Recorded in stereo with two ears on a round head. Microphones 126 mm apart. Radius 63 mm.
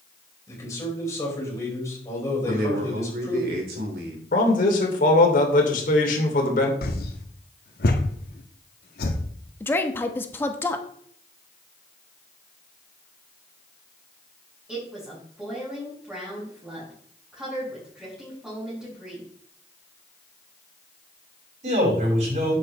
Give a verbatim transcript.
The conservative suffrage leaders, although they, they were hungry the aids and lead. From this it followed that legislation for the ben... The drain pipe is plugged up. It was a boiling brown flood, covered with drifting foam and debris. Still, there was no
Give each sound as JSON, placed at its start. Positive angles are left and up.
{"t": 0.5, "sound": "a man speaking", "side_deg": 20, "distance_m": 5.0}
{"t": 2.5, "sound": "a man speaking", "side_deg": -75, "distance_m": 3.0}
{"t": 4.3, "sound": "a man speaking", "side_deg": 65, "distance_m": 3.0}
{"t": 6.8, "sound": "a whoosh", "side_deg": 75, "distance_m": 1.6}
{"t": 9.6, "sound": "a woman speaking", "side_deg": 15, "distance_m": 1.1}
{"t": 14.7, "sound": "a woman speaking", "side_deg": -10, "distance_m": 5.5}
{"t": 21.6, "sound": "a man speaking", "side_deg": -55, "distance_m": 5.5}